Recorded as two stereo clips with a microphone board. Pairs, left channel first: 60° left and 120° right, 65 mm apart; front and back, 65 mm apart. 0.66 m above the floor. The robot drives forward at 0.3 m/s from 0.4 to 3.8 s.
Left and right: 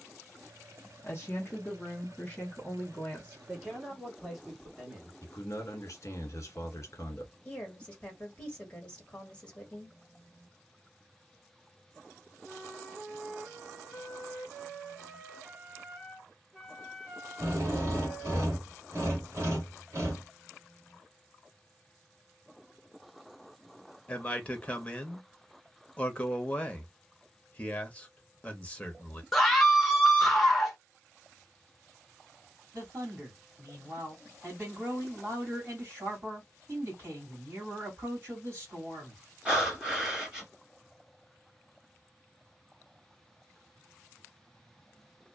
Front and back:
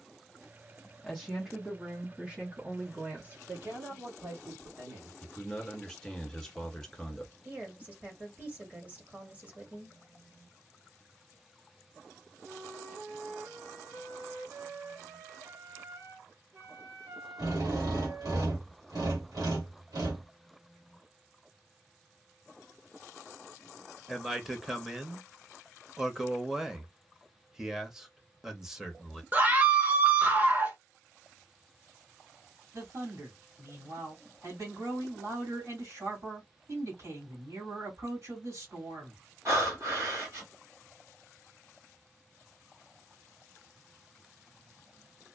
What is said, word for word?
As she entered the room, Grushenka only glanced. They care not what place we put them in. He could not understand his father's conduct. Here, Missus Pepper, be so good as to call Missus Whitney. Am I to come in or go away? He asked uncertainly. The thunder, meanwhile, had been growing louder and sharper, indicating the nearer approach of the storm.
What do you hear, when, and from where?
1.0 s a woman speaking: 75° left, 0.8 m; by 3.4 s 140° left, 1.0 m
3.5 s a man speaking: 150° left, 1.2 m; by 5.1 s 155° left, 1.3 m
5.2 s a man speaking: 85° left, 1.1 m
7.5 s a woman speaking: 125° left, 1.3 m
12.4 s a flute: 160° left, 1.2 m
17.4 s a drill: 165° right, 1.4 m
24.1 s a man speaking: 105° left, 0.6 m
29.3 s a scream: 145° left, 0.7 m
32.7 s a man speaking: 160° right, 2 m
39.5 s breathing: 170° left, 2 m